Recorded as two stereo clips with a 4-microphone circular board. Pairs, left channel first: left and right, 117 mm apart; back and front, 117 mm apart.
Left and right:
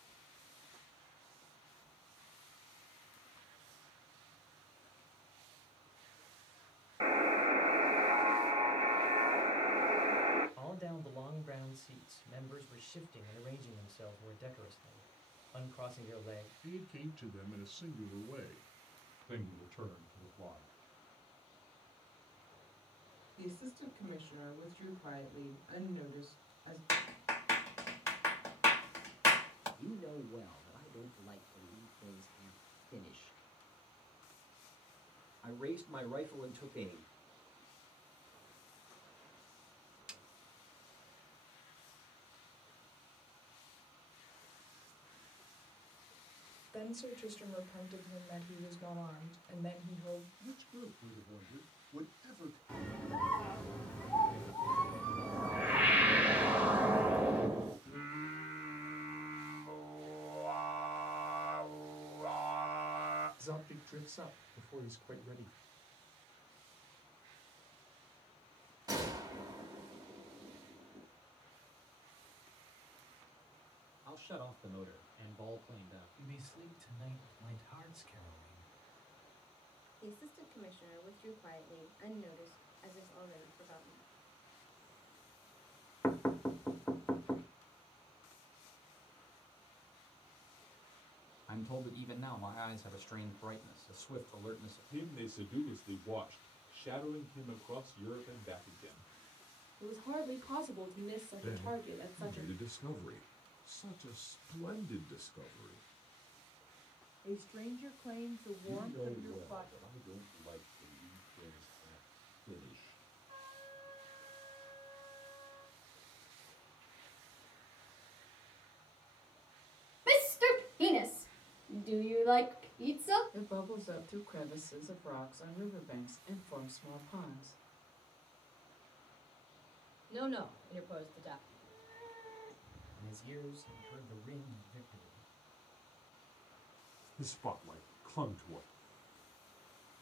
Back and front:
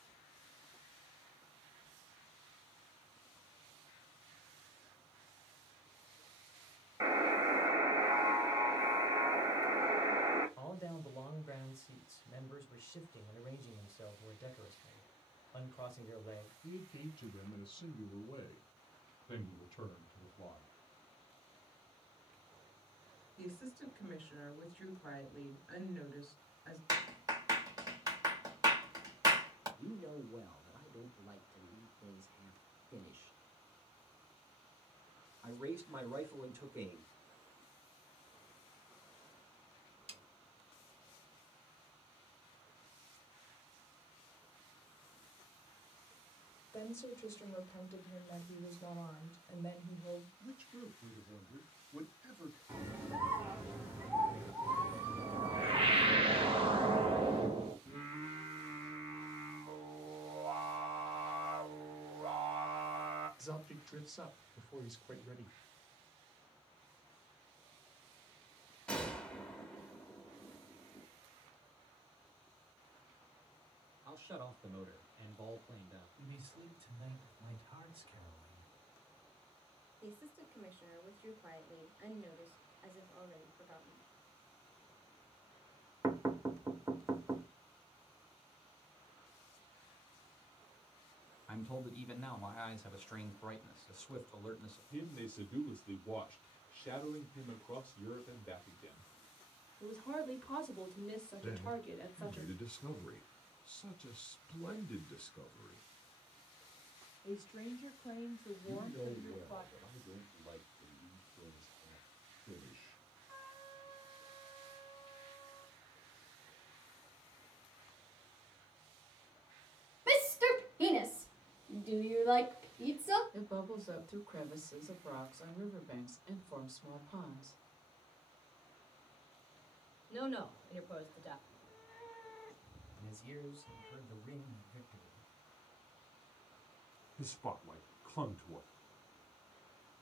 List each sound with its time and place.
7.0 s a buzzer: 55° right, 0.9 m
10.6 s a man speaking: 170° left, 0.8 m
16.6 s a man speaking: straight behind, 1.1 m
19.3 s a man speaking: 130° right, 1.6 m
23.4 s a woman speaking: 95° right, 2 m
26.9 s a clap: 35° left, 1.4 m
29.8 s a man speaking: 20° left, 0.8 m
35.4 s a man speaking: 40° right, 1.0 m
40.1 s a snare drum: 10° right, 0.6 m
46.7 s a woman speaking: straight behind, 0.9 m
50.4 s a man speaking: 70° right, 1.0 m
52.7 s a scream: 30° left, 0.9 m
55.2 s a whoosh: 20° right, 0.7 m
57.9 s singing: 10° left, 1.8 m
63.4 s a man speaking: 90° right, 0.8 m
68.9 s a gunshot: 110° right, 0.6 m
74.0 s a man speaking: 50° right, 1.3 m
76.2 s a man speaking: 5° right, 1.8 m
80.0 s a woman speaking: 50° left, 0.9 m
86.0 s knocking: 25° left, 0.5 m
91.5 s a man speaking: 105° left, 0.9 m
94.9 s a man speaking: 130° right, 1.0 m
99.8 s a woman speaking: 105° right, 1.3 m
101.4 s a man speaking: 110° left, 1.2 m
107.2 s a woman speaking: 155° right, 1.0 m
108.6 s a man speaking: 85° right, 1.1 m
113.3 s a trumpet: 100° right, 2 m
120.1 s a shout: 45° right, 1.4 m
123.3 s a woman speaking: 30° left, 1.6 m
130.1 s a woman speaking: 115° right, 2 m
131.5 s a cat meowing: 95° right, 1.7 m
133.0 s a man speaking: 100° right, 2 m
137.2 s a man speaking: 130° left, 0.9 m